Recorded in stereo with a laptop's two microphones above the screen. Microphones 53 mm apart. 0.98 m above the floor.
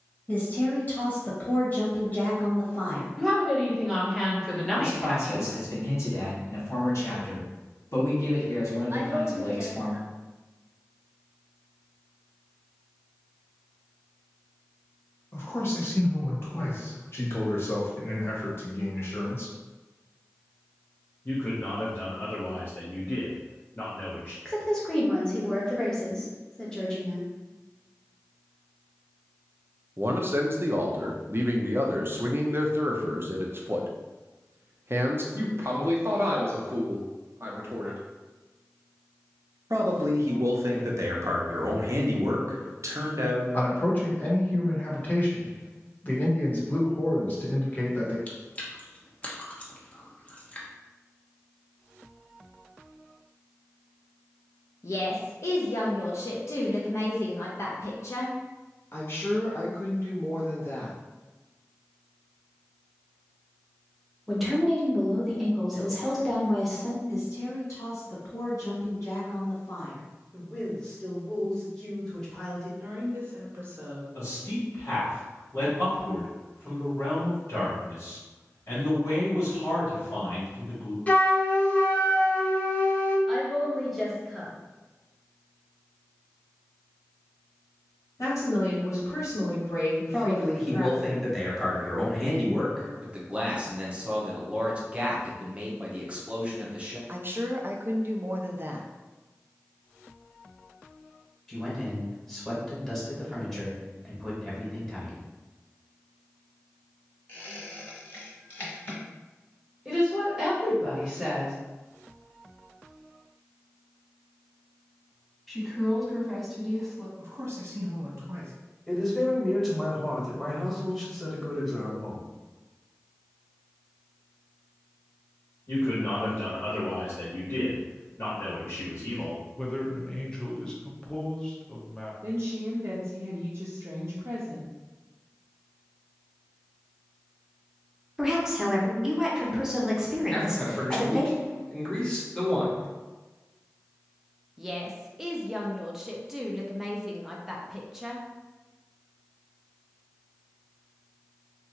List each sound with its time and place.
0.3 s a woman speaking: 30° left (ahead or behind), 1.4 m
3.2 s a woman speaking: centre (ahead or behind), 1.1 m
4.8 s a man speaking: 65° left (ahead or behind), 1.6 m
8.9 s a woman speaking: 50° right (ahead or behind), 0.8 m
15.3 s a man speaking: 50° left (ahead or behind), 1.2 m
21.2 s a man speaking: 30° left (ahead or behind), 0.6 m
24.4 s a woman speaking: 10° left (ahead or behind), 0.9 m
30.0 s a man speaking: 50° right (ahead or behind), 0.5 m
35.4 s a man speaking: 50° right (ahead or behind), 0.8 m
39.7 s a man speaking: 70° right (ahead or behind), 0.7 m
43.5 s a man speaking: 35° left (ahead or behind), 1.0 m
48.3 s chewing: 25° left (ahead or behind), 0.8 m
54.8 s a woman speaking: 60° left (ahead or behind), 0.6 m
58.9 s a woman speaking: 50° left (ahead or behind), 1.1 m
64.3 s a woman speaking: 5° right (ahead or behind), 0.9 m
67.1 s a woman speaking: 75° left (ahead or behind), 1.8 m
70.3 s a man speaking: 10° left (ahead or behind), 1.1 m
72.8 s a woman speaking: 45° right (ahead or behind), 1.2 m
74.2 s a man speaking: 60° left (ahead or behind), 1.7 m
81.1 s a flute: 30° left (ahead or behind), 0.6 m
83.3 s a woman speaking: centre (ahead or behind), 1.0 m
88.2 s a woman speaking: 80° left, 1.6 m
90.1 s a man speaking: centre (ahead or behind), 1.6 m
93.0 s a man speaking: 25° right (ahead or behind), 0.7 m
97.1 s a woman speaking: 45° right (ahead or behind), 0.6 m
101.5 s a man speaking: 5° left (ahead or behind), 1.6 m
107.3 s a squeak: 35° left (ahead or behind), 1.4 m
109.8 s a woman speaking: 10° right (ahead or behind), 0.8 m
115.5 s a woman speaking: 5° left (ahead or behind), 1.6 m
117.2 s a man speaking: 55° right (ahead or behind), 1.5 m
118.9 s a man speaking: 5° left (ahead or behind), 1.5 m
125.7 s a man speaking: 45° left (ahead or behind), 1.3 m
129.6 s a man speaking: 10° left (ahead or behind), 0.6 m
132.2 s a woman speaking: 55° right (ahead or behind), 0.7 m
138.2 s a woman speaking: 15° right (ahead or behind), 0.6 m
140.3 s a man speaking: 15° left (ahead or behind), 1.2 m
144.6 s a woman speaking: 10° right (ahead or behind), 0.5 m